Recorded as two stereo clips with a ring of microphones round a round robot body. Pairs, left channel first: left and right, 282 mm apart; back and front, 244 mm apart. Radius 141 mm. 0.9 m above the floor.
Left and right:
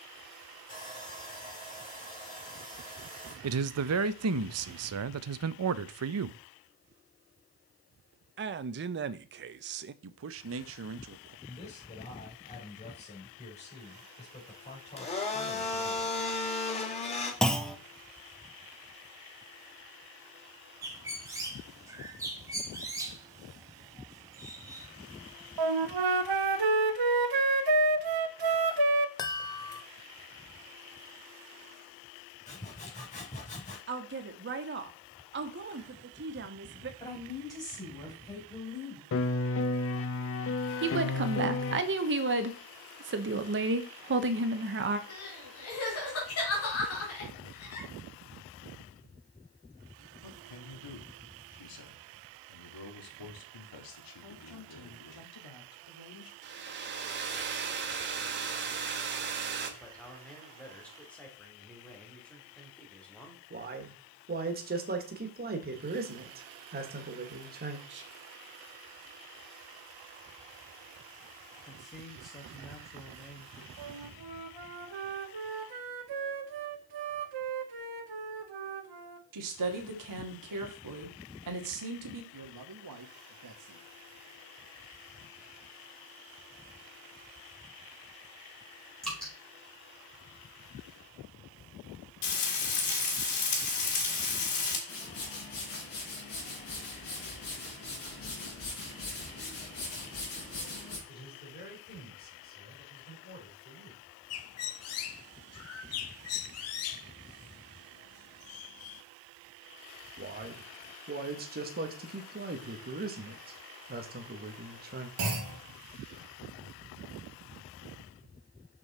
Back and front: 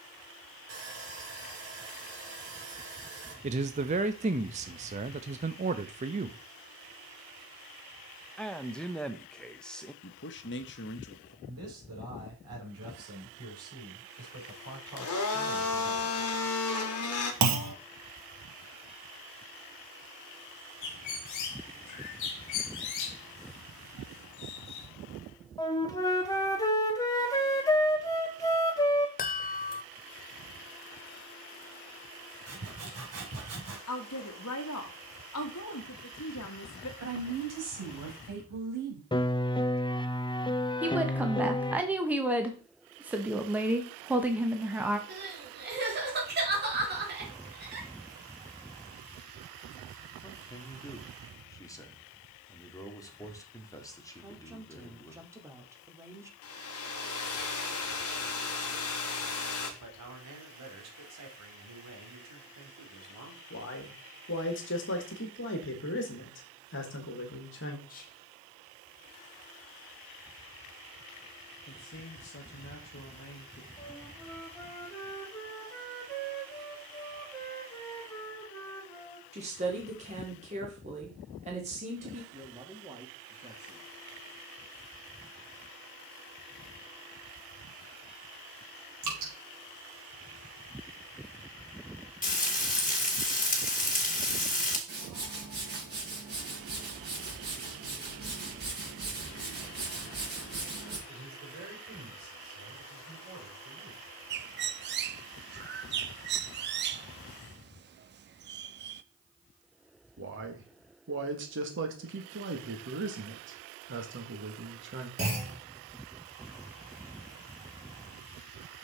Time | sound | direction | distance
0.7 | sawing | 25° left | 4 m
3.4 | a man speaking | 60° right | 0.5 m
8.4 | a man speaking | 95° right | 0.5 m
10.0 | a man speaking | 130° right | 0.6 m
11.4 | a man speaking | 20° left | 4.5 m
15.0 | a blender | 160° left | 1.4 m
17.4 | a clunk | straight ahead | 0.7 m
20.8 | a bird | 170° right | 1.5 m
25.6 | a flute | 100° right | 0.6 m
29.2 | a chime | 160° left | 0.7 m
32.5 | sawing | 25° left | 3 m
33.9 | a woman speaking | 140° right | 1.2 m
37.0 | a woman speaking | 10° left | 5 m
39.1 | a piano | 115° left | 0.6 m
40.8 | a woman speaking | 80° right | 0.9 m
45.1 | crying | 50° left | 3 m
50.2 | a man speaking | 105° left | 1.8 m
54.2 | a woman speaking | 80° left | 2 m
56.4 | a hair dryer | 140° right | 1.1 m
59.8 | a man speaking | 5° left | 2.5 m
63.5 | a man speaking | 145° right | 1.5 m
67.9 | whispering | 130° right | 1.3 m
71.7 | a man speaking | 155° left | 1.5 m
73.8 | a flute | 95° right | 1.3 m
79.3 | a woman speaking | 70° right | 1.9 m
82.3 | a man speaking | 75° right | 1.6 m
89.0 | dripping | straight ahead | 5 m
92.2 | frying | 125° left | 3 m
94.9 | a whoosh | 50° left | 4.5 m
101.1 | a man speaking | 30° left | 4.5 m
104.3 | a bird | 50° left | 0.6 m
110.2 | a man speaking | 35° right | 1.5 m
115.2 | a clunk | 65° right | 2.5 m